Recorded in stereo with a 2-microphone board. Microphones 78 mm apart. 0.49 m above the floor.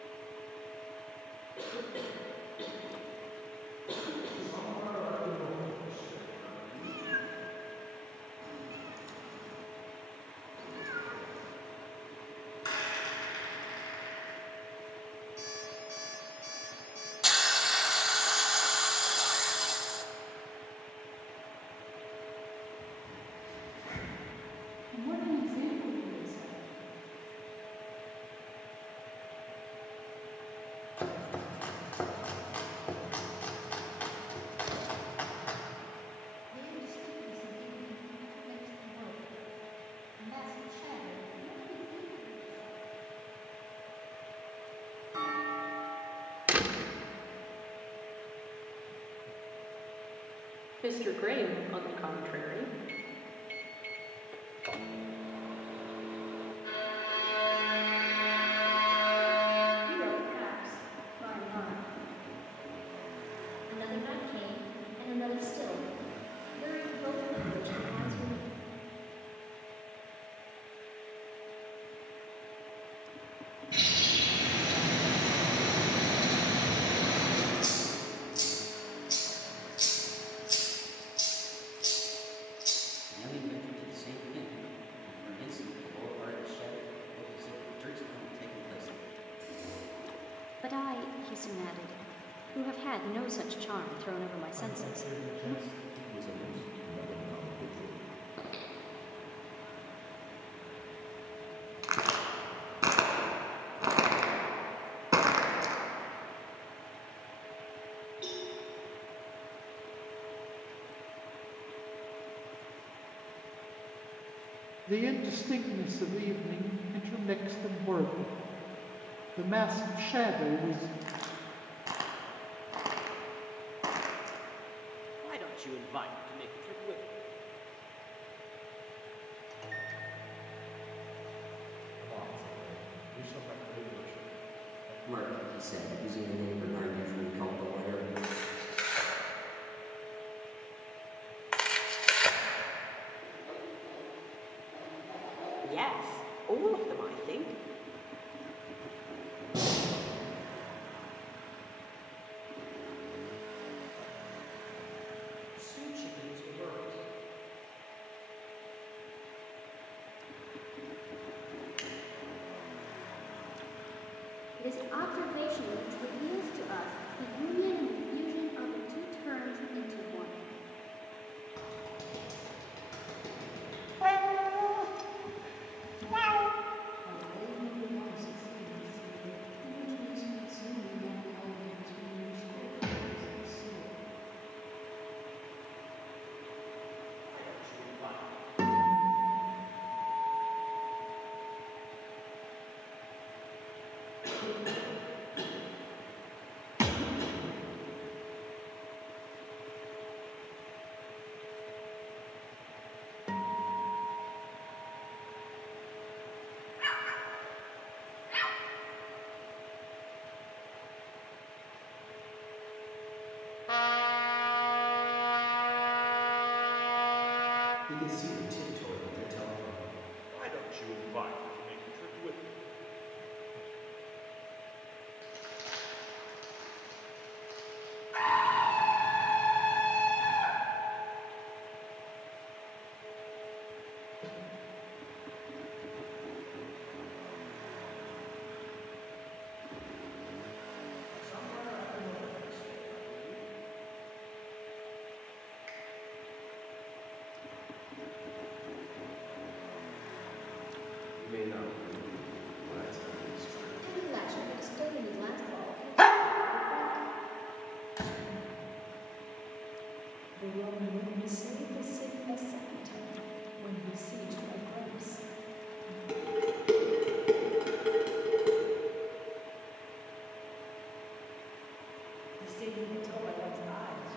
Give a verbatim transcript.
What example do you cite? The industry is giving too much work, and as a child, what example do you cite? Mister Graham, on the contrary, You are perhaps my mind. Another night came, and another still, during both of which the eyes were looking. Now he ventured to the same hint, and for an instant the lower part of his shadow looked as if a dirt spring had taken place there. But I, he soon added, who have had no such charm thrown over my senses. It was a most melancholy vigil. The indistinctness of evening intermixed and blurred. The mass of shadow was... Why don't you invite him to make a trip with you? Come on, said Harry. Do something vigorous. Mark, he said, using the name Bernard usually called the lawyer. Yes, all of them, I think. Stew chickens with herbs. It is an observation which reveals to us the union and the fusion of the two terms into one. He could see them tiptoeing with their telephone. Why don't you invite him to make a trip with you? Somewhere up in north, they say, I believe. You may not believe me. What I tell you is true. Penny Lasher had displayed in his last ball a very friend. The Roman women saved a city a second time when besieged by Greece. The city had told by one's eyes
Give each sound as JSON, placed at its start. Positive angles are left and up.
{"t": 1.6, "sound": "a cough", "side_deg": 25, "distance_m": 2.5}
{"t": 4.4, "sound": "a man speaking", "side_deg": 55, "distance_m": 3.0}
{"t": 6.8, "sound": "a cat meowing", "side_deg": -50, "distance_m": 0.8}
{"t": 12.7, "sound": "a rattle", "side_deg": 65, "distance_m": 3.0}
{"t": 15.4, "sound": "an alarm clock", "side_deg": -40, "distance_m": 2.5}
{"t": 17.2, "sound": "a hiss", "side_deg": -5, "distance_m": 0.6}
{"t": 22.8, "sound": "a crack", "side_deg": 45, "distance_m": 2.0}
{"t": 24.9, "sound": "a woman speaking", "side_deg": -55, "distance_m": 4.0}
{"t": 31.0, "sound": "chopping", "side_deg": 25, "distance_m": 1.2}
{"t": 34.6, "sound": "an explosion", "side_deg": -70, "distance_m": 0.8}
{"t": 36.5, "sound": "a man speaking", "side_deg": -65, "distance_m": 3.5}
{"t": 41.3, "sound": "a woman speaking", "side_deg": -25, "distance_m": 4.5}
{"t": 45.1, "sound": "a clunk", "side_deg": -50, "distance_m": 4.5}
{"t": 46.5, "sound": "a door slam", "side_deg": -20, "distance_m": 0.6}
{"t": 50.8, "sound": "a woman speaking", "side_deg": -20, "distance_m": 1.4}
{"t": 52.9, "sound": "a microwave", "side_deg": -25, "distance_m": 0.7}
{"t": 56.6, "sound": "a violin", "side_deg": 60, "distance_m": 2.0}
{"t": 59.8, "sound": "a woman speaking", "side_deg": -25, "distance_m": 3.0}
{"t": 63.7, "sound": "a woman speaking", "side_deg": -30, "distance_m": 2.5}
{"t": 67.4, "sound": "throat clearing", "side_deg": -10, "distance_m": 0.8}
{"t": 73.7, "sound": "a bird", "side_deg": -70, "distance_m": 4.0}
{"t": 77.5, "sound": "a dropped coin", "side_deg": 60, "distance_m": 2.5}
{"t": 83.1, "sound": "a man speaking", "side_deg": -5, "distance_m": 2.5}
{"t": 89.3, "sound": "a zipper", "side_deg": -35, "distance_m": 5.0}
{"t": 90.6, "sound": "a woman speaking", "side_deg": 15, "distance_m": 0.7}
{"t": 94.6, "sound": "a woman speaking", "side_deg": -35, "distance_m": 2.0}
{"t": 96.0, "sound": "a man speaking", "side_deg": -60, "distance_m": 1.7}
{"t": 98.4, "sound": "breathing", "side_deg": 35, "distance_m": 1.9}
{"t": 101.8, "sound": "a crack", "side_deg": -50, "distance_m": 1.1}
{"t": 108.2, "sound": "a cowbell", "side_deg": -20, "distance_m": 5.0}
{"t": 114.9, "sound": "a man speaking", "side_deg": -25, "distance_m": 0.7}
{"t": 121.0, "sound": "a crack", "side_deg": -50, "distance_m": 1.1}
{"t": 125.2, "sound": "a man speaking", "side_deg": -10, "distance_m": 0.7}
{"t": 129.5, "sound": "a microwave", "side_deg": 0, "distance_m": 1.1}
{"t": 132.0, "sound": "a man speaking", "side_deg": -25, "distance_m": 1.8}
{"t": 135.1, "sound": "a man speaking", "side_deg": -45, "distance_m": 3.0}
{"t": 138.2, "sound": "tearing paper", "side_deg": 15, "distance_m": 2.5}
{"t": 141.5, "sound": "tearing paper", "side_deg": 10, "distance_m": 0.9}
{"t": 143.2, "sound": "sawing", "side_deg": 30, "distance_m": 4.5}
{"t": 145.6, "sound": "a woman speaking", "side_deg": -10, "distance_m": 1.0}
{"t": 149.5, "sound": "breathing", "side_deg": -65, "distance_m": 3.0}
{"t": 155.6, "sound": "a man speaking", "side_deg": -45, "distance_m": 1.6}
{"t": 161.8, "sound": "scissors", "side_deg": 20, "distance_m": 1.3}
{"t": 164.6, "sound": "a woman speaking", "side_deg": 40, "distance_m": 1.4}
{"t": 171.6, "sound": "a clap", "side_deg": 55, "distance_m": 4.0}
{"t": 174.0, "sound": "a cat meowing", "side_deg": -10, "distance_m": 0.8}
{"t": 177.1, "sound": "a woman speaking", "side_deg": 45, "distance_m": 3.0}
{"t": 182.8, "sound": "a thud", "side_deg": 10, "distance_m": 3.5}
{"t": 187.3, "sound": "a man speaking", "side_deg": -60, "distance_m": 2.5}
{"t": 188.6, "sound": "a guitar", "side_deg": -35, "distance_m": 1.3}
{"t": 194.2, "sound": "a cough", "side_deg": 40, "distance_m": 3.5}
{"t": 196.8, "sound": "a thud", "side_deg": -45, "distance_m": 0.9}
{"t": 203.3, "sound": "a guitar", "side_deg": -15, "distance_m": 0.8}
{"t": 206.8, "sound": "an explosion", "side_deg": 25, "distance_m": 0.9}
{"t": 213.7, "sound": "a trumpet", "side_deg": 70, "distance_m": 0.5}
{"t": 217.9, "sound": "a man speaking", "side_deg": 55, "distance_m": 4.5}
{"t": 220.3, "sound": "a man speaking", "side_deg": -15, "distance_m": 1.4}
{"t": 225.2, "sound": "crumpling", "side_deg": -30, "distance_m": 3.0}
{"t": 228.1, "sound": "a scream", "side_deg": 25, "distance_m": 1.0}
{"t": 234.2, "sound": "a snare drum", "side_deg": 0, "distance_m": 2.0}
{"t": 239.4, "sound": "a crack", "side_deg": -60, "distance_m": 4.0}
{"t": 241.2, "sound": "a man speaking", "side_deg": 10, "distance_m": 5.0}
{"t": 245.7, "sound": "a finger snap", "side_deg": -35, "distance_m": 3.0}
{"t": 251.2, "sound": "a man speaking", "side_deg": -5, "distance_m": 3.0}
{"t": 253.8, "sound": "a woman speaking", "side_deg": -55, "distance_m": 2.0}
{"t": 256.0, "sound": "a dog barking", "side_deg": 15, "distance_m": 1.0}
{"t": 258.0, "sound": "a door slam", "side_deg": 50, "distance_m": 1.7}
{"t": 260.4, "sound": "a woman speaking", "side_deg": -65, "distance_m": 2.0}
{"t": 266.1, "sound": "dishes clattering", "side_deg": -15, "distance_m": 2.5}
{"t": 272.4, "sound": "a woman speaking", "side_deg": -5, "distance_m": 3.5}